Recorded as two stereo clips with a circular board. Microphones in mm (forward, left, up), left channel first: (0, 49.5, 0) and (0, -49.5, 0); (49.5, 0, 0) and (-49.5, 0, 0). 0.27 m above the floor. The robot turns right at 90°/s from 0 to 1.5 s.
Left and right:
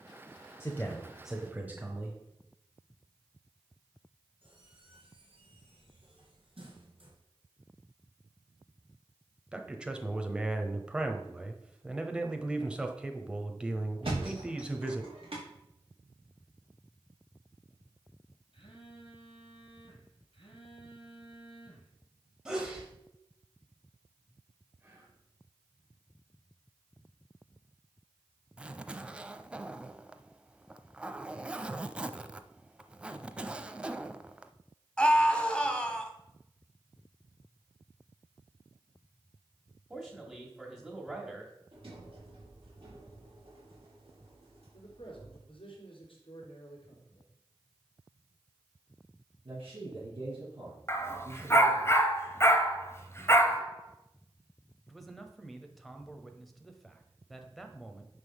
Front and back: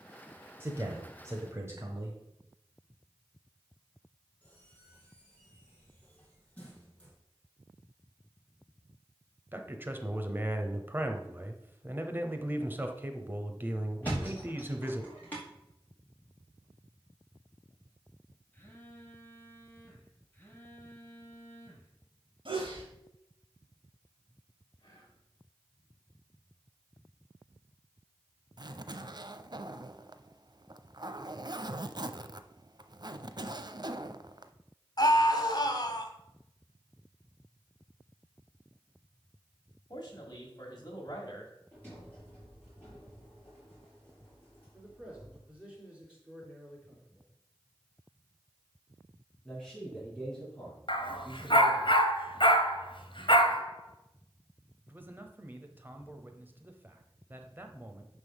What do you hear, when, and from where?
0.6 s a man speaking: 130° left, 1.2 m; by 2.2 s 150° right, 1.2 m
4.4 s a squeak: 75° right, 2.5 m
9.5 s a man speaking: 155° right, 0.9 m
14.0 s a thud: 70° right, 5 m
18.5 s a phone buzzing: 75° left, 2 m
22.4 s a sneeze: 175° right, 2 m
24.8 s whispering: 30° right, 2 m
28.6 s a zipper: 165° right, 0.5 m
35.0 s a scream: 15° left, 1.6 m
39.9 s a man speaking: 15° right, 1.9 m
41.7 s a sliding door: 75° right, 5.5 m
44.7 s a man speaking: 100° left, 3.5 m
49.5 s a man speaking: 85° right, 5.5 m
50.9 s a dog barking: 30° left, 1.4 m
54.9 s a man speaking: 175° left, 1.0 m